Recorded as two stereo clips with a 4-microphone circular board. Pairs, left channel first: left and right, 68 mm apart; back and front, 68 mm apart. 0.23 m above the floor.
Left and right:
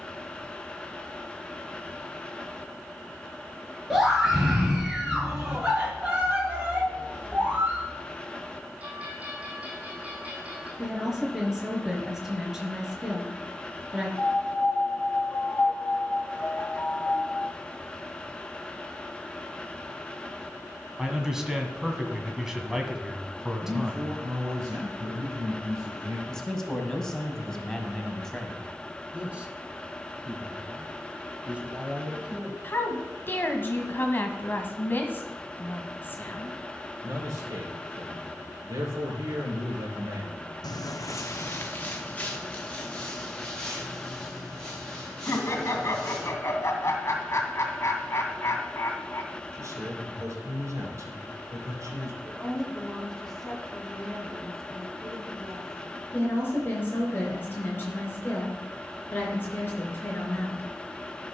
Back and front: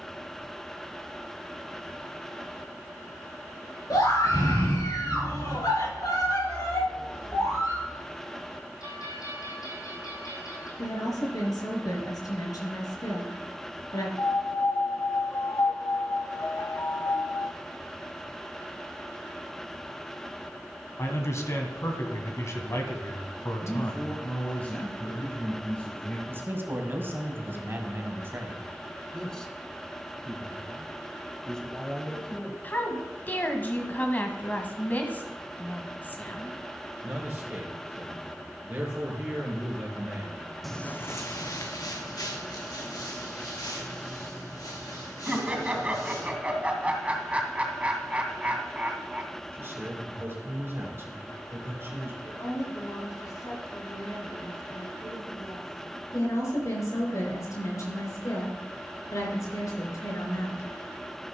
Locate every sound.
3.9 s a scream: straight behind, 4.5 m; by 7.8 s 155° right, 5 m
8.8 s a bell: 160° right, 5 m
10.8 s a woman speaking: 170° right, 3 m
14.2 s a piano: 150° left, 0.5 m
21.0 s a man speaking: 170° right, 1.8 m
23.6 s a man speaking: 125° right, 2.5 m
26.3 s a man speaking: 15° left, 1.9 m
29.1 s a man speaking: 115° right, 1.6 m
32.6 s a woman speaking: 130° left, 1.7 m
37.0 s a man speaking: 65° right, 3 m
40.6 s footsteps: 90° left, 0.7 m; by 46.3 s 170° left, 7.5 m
45.3 s laughter: 65° left, 2.5 m
49.5 s a man speaking: 50° right, 3.5 m
52.2 s a woman speaking: 175° left, 2.0 m
56.1 s a woman speaking: 155° left, 4 m